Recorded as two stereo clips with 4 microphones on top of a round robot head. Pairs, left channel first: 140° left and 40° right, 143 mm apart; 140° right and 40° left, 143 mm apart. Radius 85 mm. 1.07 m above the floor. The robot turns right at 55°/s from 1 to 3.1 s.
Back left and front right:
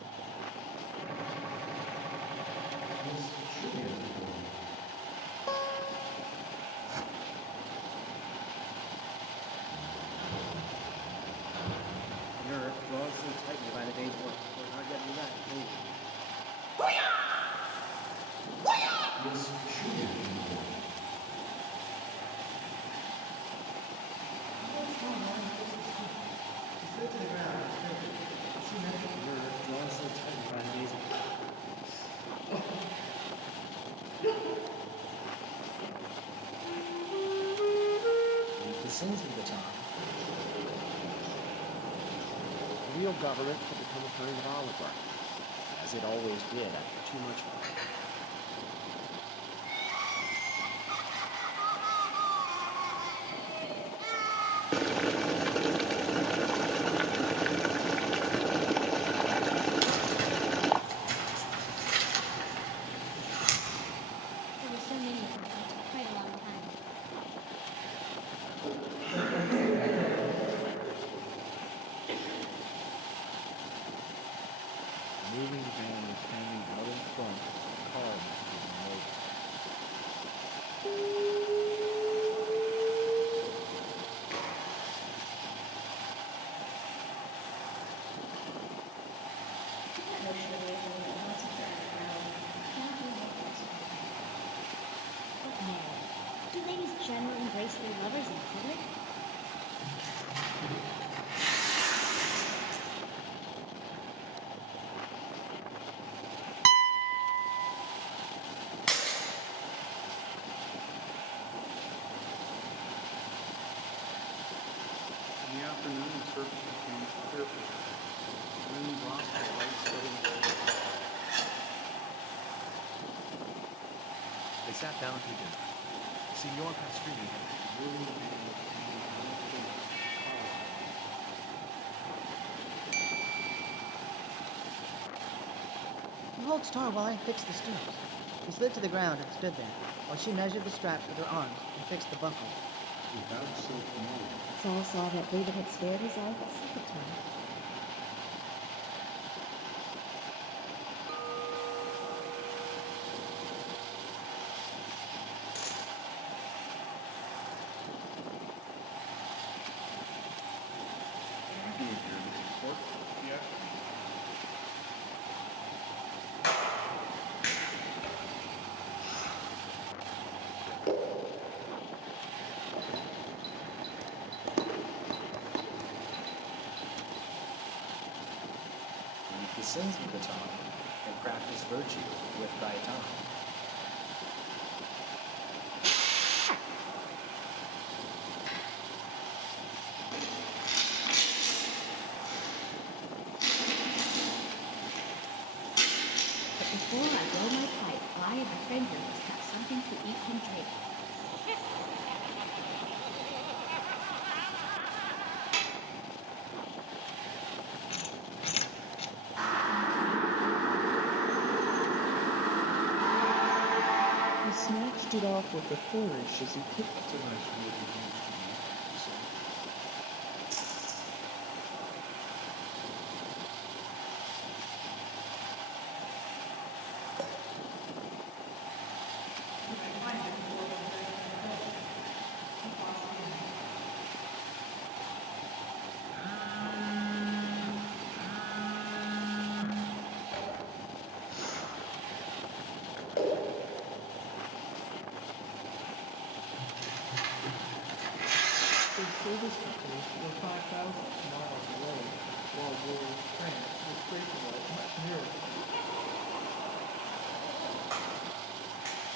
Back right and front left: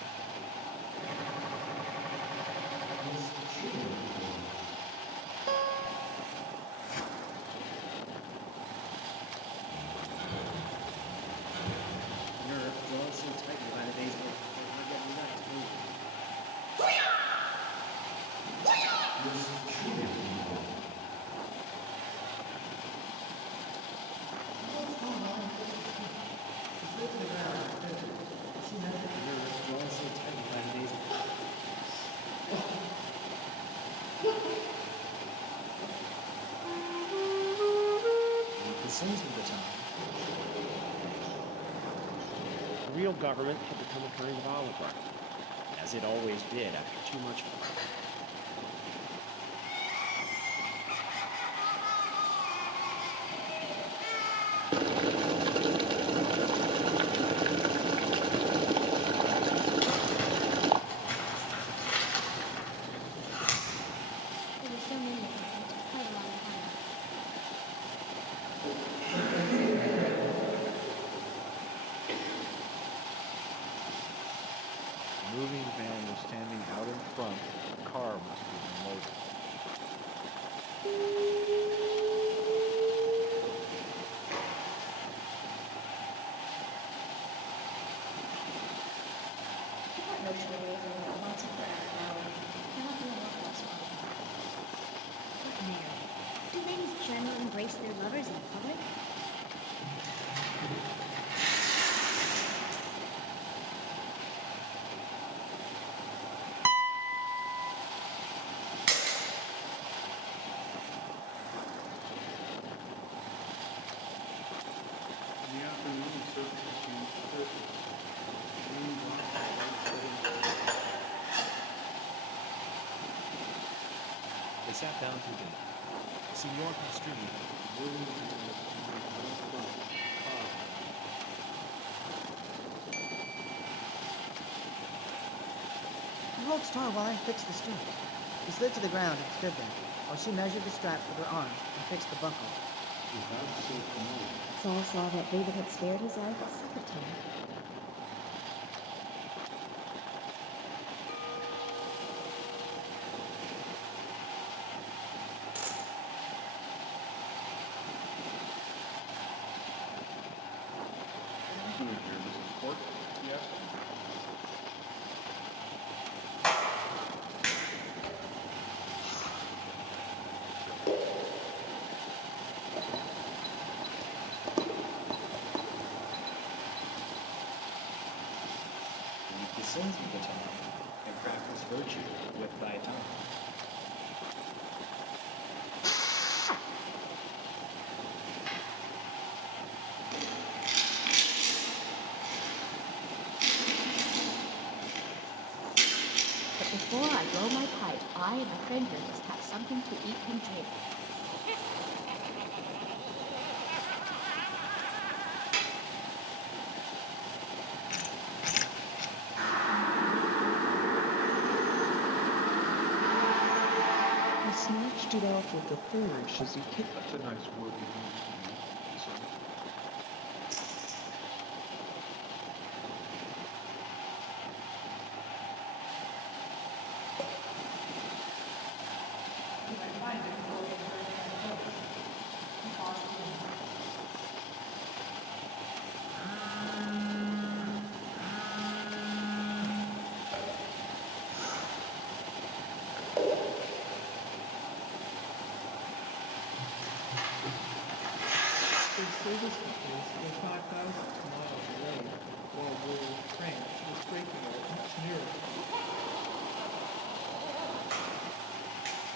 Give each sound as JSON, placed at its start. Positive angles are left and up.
{"t": 3.0, "sound": "a man speaking", "azimuth_deg": 105, "distance_m": 9.0}
{"t": 5.5, "sound": "a guitar", "azimuth_deg": 70, "distance_m": 0.8}
{"t": 6.8, "sound": "a whoosh", "azimuth_deg": -105, "distance_m": 1.9}
{"t": 9.7, "sound": "hammering", "azimuth_deg": 25, "distance_m": 6.0}
{"t": 12.4, "sound": "a man speaking", "azimuth_deg": -140, "distance_m": 1.9}
{"t": 16.8, "sound": "a shout", "azimuth_deg": 45, "distance_m": 4.0}
{"t": 19.2, "sound": "a man speaking", "azimuth_deg": 115, "distance_m": 7.0}
{"t": 24.6, "sound": "a man speaking", "azimuth_deg": -5, "distance_m": 5.5}
{"t": 29.1, "sound": "a man speaking", "azimuth_deg": -175, "distance_m": 2.5}
{"t": 31.1, "sound": "crying", "azimuth_deg": 160, "distance_m": 4.5}
{"t": 36.6, "sound": "a flute", "azimuth_deg": 115, "distance_m": 0.8}
{"t": 38.6, "sound": "a man speaking", "azimuth_deg": 15, "distance_m": 1.1}
{"t": 40.0, "sound": "a bird", "azimuth_deg": -5, "distance_m": 3.0}
{"t": 42.9, "sound": "a man speaking", "azimuth_deg": 80, "distance_m": 0.7}
{"t": 47.6, "sound": "dishes clattering", "azimuth_deg": 155, "distance_m": 3.0}
{"t": 49.6, "sound": "crying", "azimuth_deg": -105, "distance_m": 4.0}
{"t": 54.7, "sound": "boiling", "azimuth_deg": 55, "distance_m": 0.5}
{"t": 59.8, "sound": "crumpling", "azimuth_deg": -60, "distance_m": 4.0}
{"t": 64.6, "sound": "a woman speaking", "azimuth_deg": -80, "distance_m": 2.0}
{"t": 68.5, "sound": "laughter", "azimuth_deg": 55, "distance_m": 7.0}
{"t": 72.1, "sound": "a cough", "azimuth_deg": 5, "distance_m": 5.0}
{"t": 75.2, "sound": "a man speaking", "azimuth_deg": 130, "distance_m": 0.5}
{"t": 80.8, "sound": "an alarm", "azimuth_deg": 55, "distance_m": 1.7}
{"t": 84.3, "sound": "a crack", "azimuth_deg": 115, "distance_m": 9.5}
{"t": 90.0, "sound": "a woman speaking", "azimuth_deg": 105, "distance_m": 3.0}
{"t": 95.4, "sound": "a woman speaking", "azimuth_deg": -170, "distance_m": 1.2}
{"t": 99.8, "sound": "tearing paper", "azimuth_deg": 50, "distance_m": 8.0}
{"t": 106.7, "sound": "a piano", "azimuth_deg": -35, "distance_m": 0.5}
{"t": 108.9, "sound": "breaking glass", "azimuth_deg": 55, "distance_m": 4.5}
{"t": 115.4, "sound": "a man speaking", "azimuth_deg": -125, "distance_m": 1.7}
{"t": 119.2, "sound": "dishes clattering", "azimuth_deg": -35, "distance_m": 4.5}
{"t": 124.7, "sound": "a man speaking", "azimuth_deg": 60, "distance_m": 0.8}
{"t": 127.7, "sound": "a man speaking", "azimuth_deg": -25, "distance_m": 2.5}
{"t": 129.9, "sound": "a bell", "azimuth_deg": 65, "distance_m": 9.0}
{"t": 132.9, "sound": "a bell", "azimuth_deg": -55, "distance_m": 0.7}
{"t": 136.4, "sound": "a man speaking", "azimuth_deg": -85, "distance_m": 0.7}
{"t": 143.1, "sound": "a man speaking", "azimuth_deg": -85, "distance_m": 2.5}
{"t": 144.6, "sound": "a woman speaking", "azimuth_deg": 180, "distance_m": 0.8}
{"t": 151.1, "sound": "a clink", "azimuth_deg": -95, "distance_m": 1.2}
{"t": 155.6, "sound": "a dropped coin", "azimuth_deg": 115, "distance_m": 1.4}
{"t": 161.5, "sound": "a man speaking", "azimuth_deg": 165, "distance_m": 1.8}
{"t": 166.4, "sound": "a clap", "azimuth_deg": 135, "distance_m": 5.5}
{"t": 168.0, "sound": "a zipper", "azimuth_deg": 170, "distance_m": 4.0}
{"t": 172.8, "sound": "keys jangling", "azimuth_deg": -25, "distance_m": 1.7}
{"t": 179.3, "sound": "a man speaking", "azimuth_deg": -105, "distance_m": 1.8}
{"t": 185.8, "sound": "a drill", "azimuth_deg": -80, "distance_m": 0.9}
{"t": 188.5, "sound": "dishes clattering", "azimuth_deg": 135, "distance_m": 2.5}
{"t": 190.1, "sound": "a rattle", "azimuth_deg": 75, "distance_m": 9.5}
{"t": 196.6, "sound": "a woman speaking", "azimuth_deg": 105, "distance_m": 1.3}
{"t": 201.1, "sound": "laughter", "azimuth_deg": 5, "distance_m": 1.3}
{"t": 205.5, "sound": "dishes clattering", "azimuth_deg": 10, "distance_m": 1.3}
{"t": 207.9, "sound": "a squeak", "azimuth_deg": -170, "distance_m": 0.5}
{"t": 209.4, "sound": "a siren", "azimuth_deg": 45, "distance_m": 9.0}
{"t": 214.4, "sound": "a woman speaking", "azimuth_deg": -150, "distance_m": 0.7}
{"t": 216.9, "sound": "a woman speaking", "azimuth_deg": -45, "distance_m": 2.0}
{"t": 220.5, "sound": "a splash", "azimuth_deg": 5, "distance_m": 4.0}
{"t": 227.2, "sound": "a clink", "azimuth_deg": -85, "distance_m": 1.3}
{"t": 229.6, "sound": "a woman speaking", "azimuth_deg": 150, "distance_m": 7.0}
{"t": 236.1, "sound": "a phone buzzing", "azimuth_deg": -45, "distance_m": 3.5}
{"t": 240.3, "sound": "a zipper", "azimuth_deg": 115, "distance_m": 5.5}
{"t": 246.6, "sound": "tearing paper", "azimuth_deg": -35, "distance_m": 3.5}
{"t": 249.0, "sound": "a woman speaking", "azimuth_deg": -170, "distance_m": 1.3}
{"t": 255.4, "sound": "laughter", "azimuth_deg": 105, "distance_m": 3.0}
{"t": 257.9, "sound": "a clap", "azimuth_deg": 30, "distance_m": 5.5}